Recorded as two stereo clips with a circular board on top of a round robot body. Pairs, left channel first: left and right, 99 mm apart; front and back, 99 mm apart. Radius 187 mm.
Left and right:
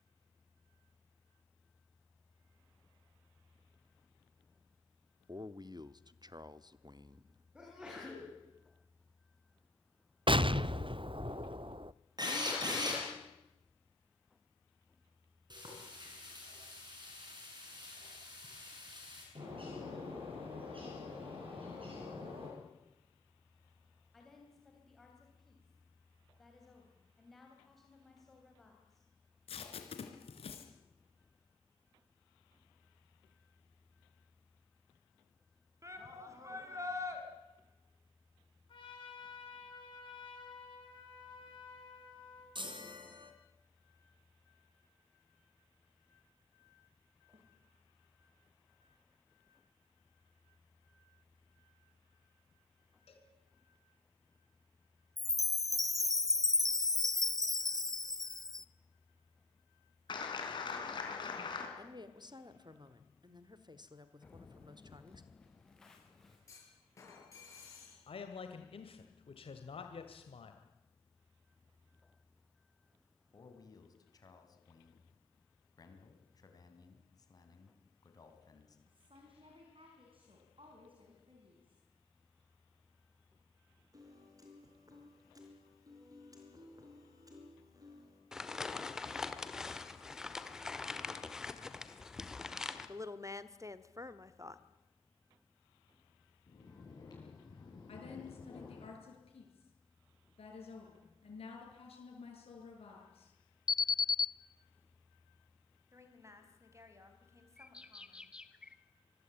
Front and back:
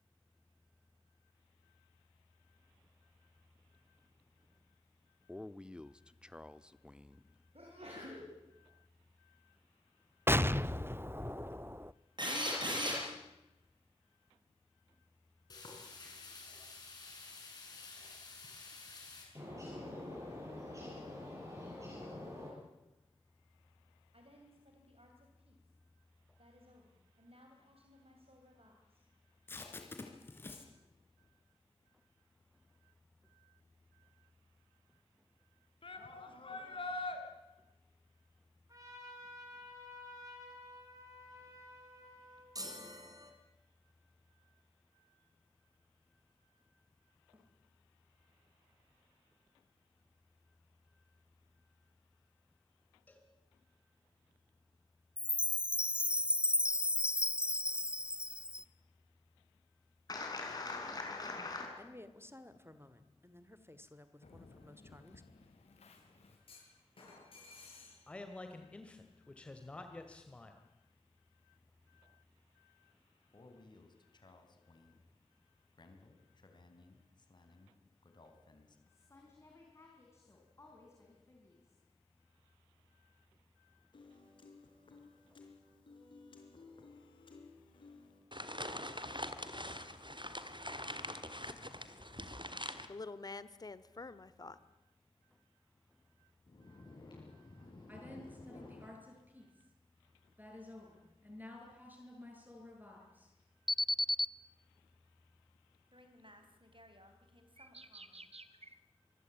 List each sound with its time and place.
5.3 s a man speaking: 100° right, 1.1 m
7.5 s a sneeze: 170° right, 5.5 m
10.3 s an explosion: 115° right, 0.6 m
12.2 s a drill: 135° right, 6 m
15.5 s frying: 50° right, 7 m
19.4 s a bird: 120° right, 10 m
24.1 s a woman speaking: straight behind, 3.5 m
29.5 s tape being pulled: 70° left, 3 m
35.8 s a shout: 30° right, 4.5 m
38.7 s a trumpet: 125° left, 6 m
42.5 s a chime: 125° right, 3.5 m
47.3 s a thud: 115° right, 9 m
53.1 s a cowbell: 75° left, 3 m
55.2 s a chime: 105° right, 0.9 m
60.1 s a clap: 50° left, 4 m
61.8 s a woman speaking: 120° right, 2 m
64.2 s footsteps: 15° left, 2.5 m; by 66.4 s 5° left, 5 m
66.5 s a clunk: 30° left, 7 m
68.1 s a man speaking: 80° left, 1.9 m
73.3 s a man speaking: 40° left, 4 m
78.9 s a woman speaking: 65° right, 4 m
83.9 s a piano: 35° right, 4.5 m
88.3 s crumpling: 175° right, 1.8 m
92.9 s a woman speaking: 40° right, 1.4 m
96.5 s snoring: 40° left, 8.5 m
97.9 s a woman speaking: 110° left, 7.5 m
103.7 s an alarm: 90° left, 0.7 m
105.9 s a woman speaking: 150° right, 3.5 m
107.6 s a bird: 170° right, 1.1 m